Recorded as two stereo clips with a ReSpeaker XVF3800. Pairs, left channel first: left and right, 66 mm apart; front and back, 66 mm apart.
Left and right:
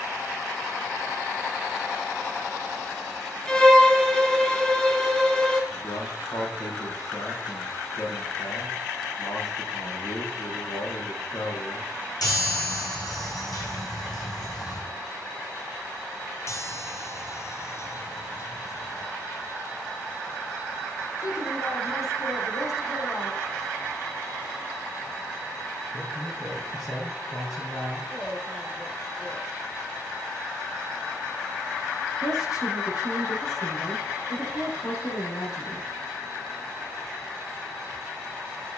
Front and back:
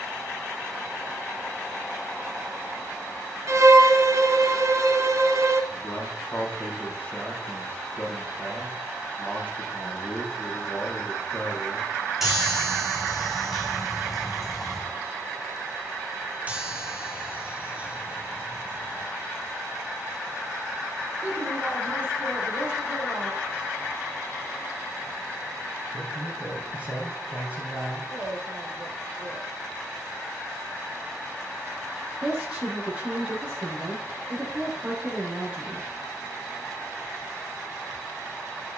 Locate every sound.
3.5 s a violin: 165° left, 1.4 m
5.7 s a man speaking: 65° left, 6 m
12.2 s a chime: 90° left, 6.5 m
16.5 s a chime: 115° left, 1.9 m
21.2 s a woman speaking: 115° left, 6 m
25.9 s a man speaking: 110° left, 8 m
28.1 s a woman speaking: 160° left, 3 m
32.2 s a woman speaking: 110° left, 6.5 m